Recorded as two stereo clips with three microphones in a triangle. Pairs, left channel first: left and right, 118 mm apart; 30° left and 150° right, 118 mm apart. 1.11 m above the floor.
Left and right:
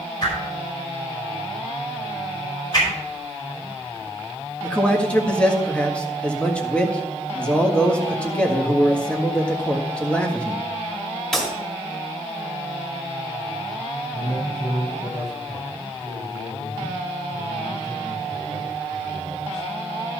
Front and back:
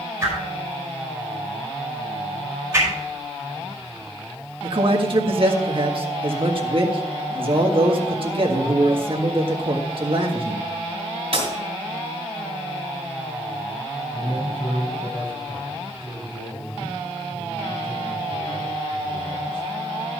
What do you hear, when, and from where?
0.2 s a whoosh: 140° left, 5.5 m
4.6 s a man speaking: 170° left, 1.6 m
11.3 s breaking glass: 175° left, 3 m
14.1 s a man speaking: 85° left, 4.5 m